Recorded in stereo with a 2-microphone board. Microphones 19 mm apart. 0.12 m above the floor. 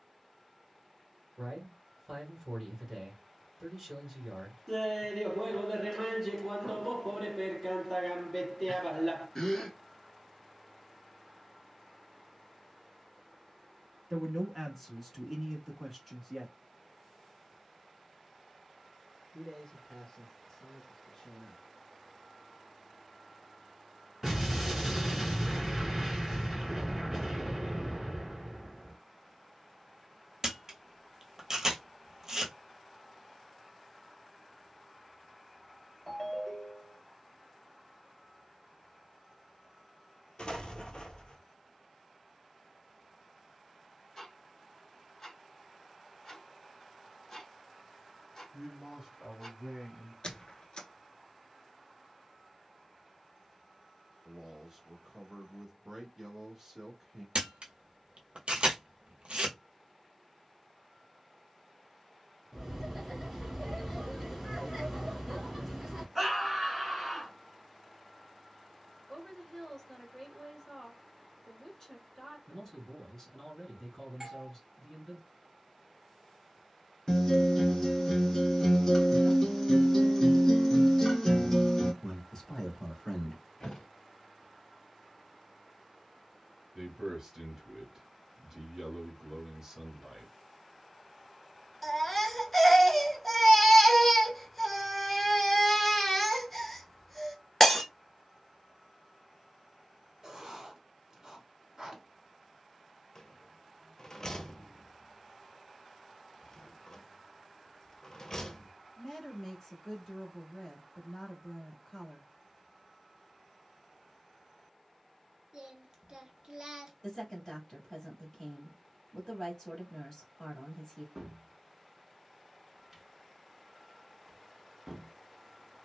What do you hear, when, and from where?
1.4 s a man speaking: 25° right (ahead or behind), 1.4 m
4.7 s laughter: 10° right (ahead or behind), 1.6 m
9.3 s a gasp: 25° left (ahead or behind), 0.8 m
14.1 s a man speaking: 5° right (ahead or behind), 1.1 m
19.3 s a man speaking: 20° left (ahead or behind), 1.9 m
24.2 s an explosion: 20° right (ahead or behind), 1.7 m
30.4 s a camera shutter: 20° right (ahead or behind), 0.9 m
36.1 s a ringtone: 30° left (ahead or behind), 1.1 m
40.4 s an explosion: 50° left (ahead or behind), 0.7 m
44.2 s ticking: 15° left (ahead or behind), 1.2 m
48.5 s a man speaking: 25° right (ahead or behind), 1.7 m
50.2 s a squeak: 45° left (ahead or behind), 0.6 m
54.2 s a man speaking: 20° right (ahead or behind), 1.1 m
57.4 s a camera shutter: 75° right (ahead or behind), 0.7 m
62.5 s laughter: centre (ahead or behind), 1.6 m
66.2 s a scream: 10° right (ahead or behind), 1.7 m
69.1 s a woman speaking: 20° left (ahead or behind), 1.6 m
72.5 s a man speaking: 25° left (ahead or behind), 1.8 m
74.2 s a doorbell: 20° right (ahead or behind), 1.7 m
77.1 s a guitar: 25° left (ahead or behind), 1.7 m
82.0 s a man speaking: 15° left (ahead or behind), 1.4 m
83.6 s a thud: 40° left (ahead or behind), 0.8 m
86.8 s a man speaking: 25° right (ahead or behind), 1.6 m
91.8 s a baby crying: centre (ahead or behind), 0.8 m
97.6 s breaking glass: 5° left (ahead or behind), 0.8 m
100.2 s writing: 30° right (ahead or behind), 1.4 m
103.2 s a rattle: 25° left (ahead or behind), 0.6 m
109.0 s a woman speaking: 15° left (ahead or behind), 1.2 m
115.5 s singing: 45° right (ahead or behind), 0.7 m
117.0 s a woman speaking: 20° left (ahead or behind), 1.4 m
121.2 s a cupboard door: 15° right (ahead or behind), 0.6 m